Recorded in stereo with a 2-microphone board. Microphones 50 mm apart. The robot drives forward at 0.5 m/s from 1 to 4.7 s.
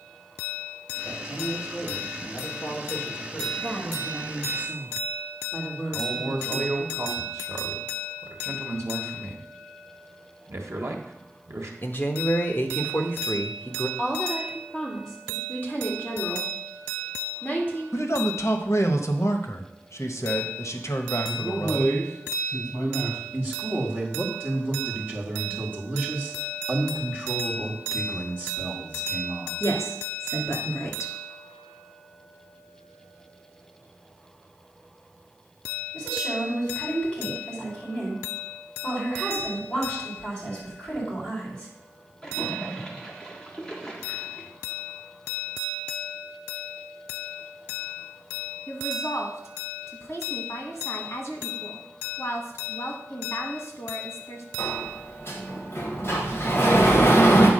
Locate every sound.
1.1 s a man speaking: 60° left (ahead or behind), 2.5 m; by 3.5 s 70° left (ahead or behind), 2 m
3.6 s a woman speaking: 25° right (ahead or behind), 2 m; by 6.9 s 20° right (ahead or behind), 2.5 m
5.9 s a man speaking: 60° right (ahead or behind), 1.4 m
11.8 s a man speaking: 45° left (ahead or behind), 1.1 m
14.0 s a woman speaking: 5° left (ahead or behind), 2.5 m
15.5 s a woman speaking: 30° left (ahead or behind), 2 m
17.9 s a man speaking: 70° left (ahead or behind), 0.9 m
21.3 s a man speaking: 50° left (ahead or behind), 5.5 m
23.3 s a man speaking: 35° right (ahead or behind), 2 m
29.6 s a woman speaking: 75° left (ahead or behind), 2 m
35.9 s a woman speaking: 20° left (ahead or behind), 4 m
42.2 s a splash: 15° left (ahead or behind), 1.7 m
48.7 s a woman speaking: 65° left (ahead or behind), 2 m
54.6 s a sliding door: 55° left (ahead or behind), 1.7 m